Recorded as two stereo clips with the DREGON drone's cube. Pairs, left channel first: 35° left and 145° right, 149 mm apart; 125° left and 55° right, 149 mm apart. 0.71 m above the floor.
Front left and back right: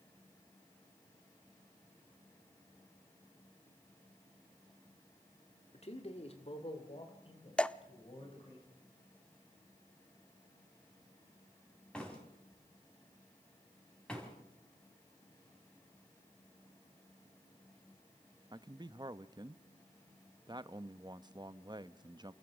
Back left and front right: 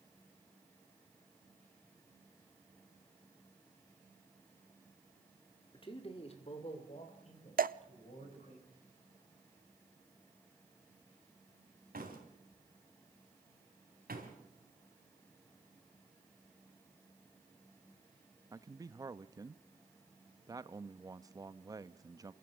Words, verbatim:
For two days, Bobo walked toward the great. I can be Harlequin. That only wants long legs and jump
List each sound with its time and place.
5.7 s a man speaking: 70° left, 1.8 m; by 8.6 s 85° left, 5.5 m
7.6 s dripping: 50° right, 0.5 m
11.9 s a door slam: 50° right, 3.5 m
18.5 s a man speaking: 105° right, 0.6 m